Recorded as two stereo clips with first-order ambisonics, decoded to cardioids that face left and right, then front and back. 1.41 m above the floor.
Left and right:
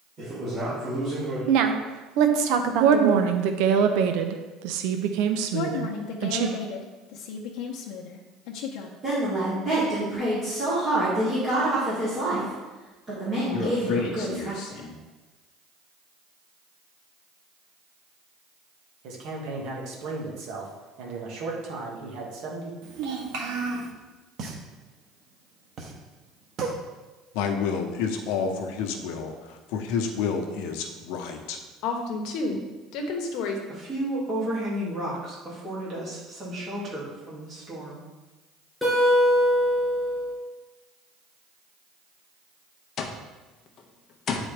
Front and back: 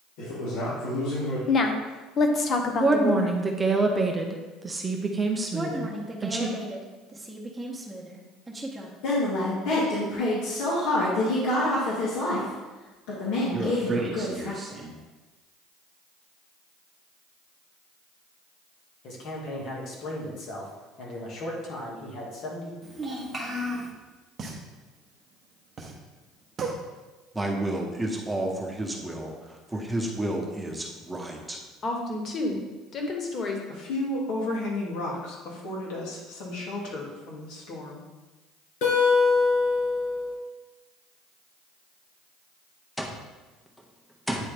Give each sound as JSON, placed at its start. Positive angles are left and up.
{"t": 0.2, "sound": "a man speaking", "azimuth_deg": -15, "distance_m": 2.5}
{"t": 1.5, "sound": "a woman speaking", "azimuth_deg": -65, "distance_m": 0.8}
{"t": 2.8, "sound": "a woman speaking", "azimuth_deg": -100, "distance_m": 0.5}
{"t": 5.5, "sound": "a woman speaking", "azimuth_deg": 95, "distance_m": 0.8}
{"t": 9.0, "sound": "a woman speaking", "azimuth_deg": -25, "distance_m": 2.0}
{"t": 13.5, "sound": "a man speaking", "azimuth_deg": 125, "distance_m": 1.1}
{"t": 19.0, "sound": "a man speaking", "azimuth_deg": -55, "distance_m": 1.6}
{"t": 22.8, "sound": "a child speaking", "azimuth_deg": -100, "distance_m": 1.7}
{"t": 24.4, "sound": "a pop", "azimuth_deg": -125, "distance_m": 0.9}
{"t": 27.3, "sound": "a man speaking", "azimuth_deg": 95, "distance_m": 0.8}
{"t": 31.8, "sound": "a woman speaking", "azimuth_deg": 60, "distance_m": 1.0}
{"t": 33.7, "sound": "a woman speaking", "azimuth_deg": -25, "distance_m": 2.5}
{"t": 38.8, "sound": "a guitar", "azimuth_deg": 5, "distance_m": 3.0}
{"t": 43.0, "sound": "an alarm clock", "azimuth_deg": 85, "distance_m": 0.6}